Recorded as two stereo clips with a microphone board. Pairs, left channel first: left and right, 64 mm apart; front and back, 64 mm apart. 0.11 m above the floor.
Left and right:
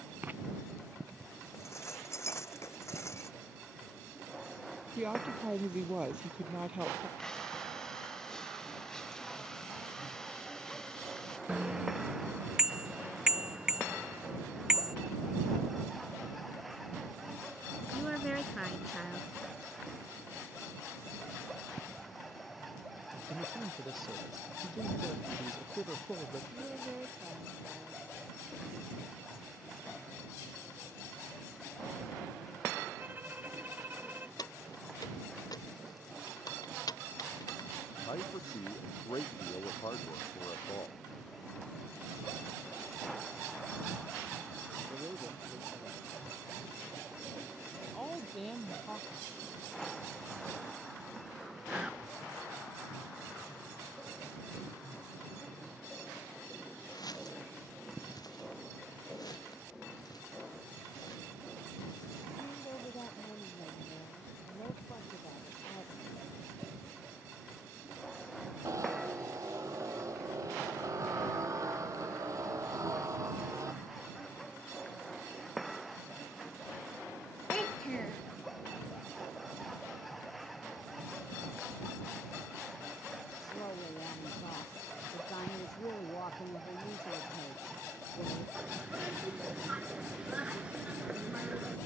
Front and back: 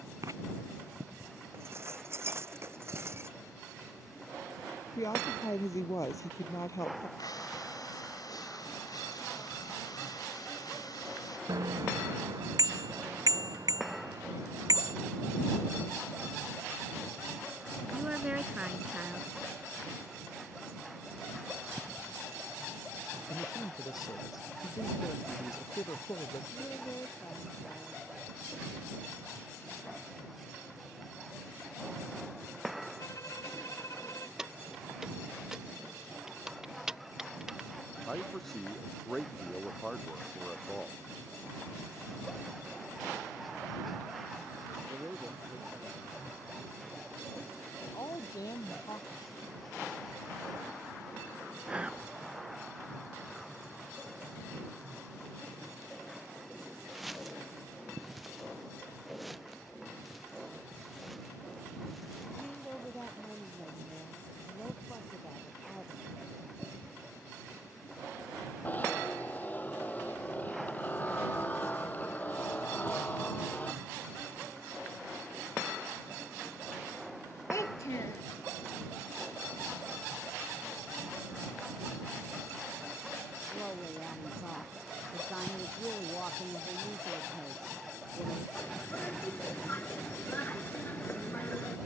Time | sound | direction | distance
0.2 | writing | 150° right | ?
1.5 | dishes clattering | 130° left | ?
4.9 | a woman speaking | 15° right | ?
7.2 | breathing | 10° left | ?
11.5 | a bicycle bell | 170° right | ?
17.9 | a woman speaking | 175° right | ?
23.3 | a man speaking | straight ahead | ?
26.5 | a woman speaking | 20° right | ?
33.0 | a violin | 30° right | ?
34.4 | keys jangling | 95° left | ?
38.1 | a man speaking | 85° left | ?
44.9 | a man speaking | 120° right | ?
47.7 | a woman speaking | 5° left | ?
51.7 | whispering | 145° right | ?
56.9 | footsteps | 90° left | ?
62.4 | a woman speaking | 75° left | ?
68.7 | a zipper | 60° right | ?
77.5 | a child speaking | 10° left | ?
83.4 | a woman speaking | 80° left | ?
88.5 | a bird | 30° right | ?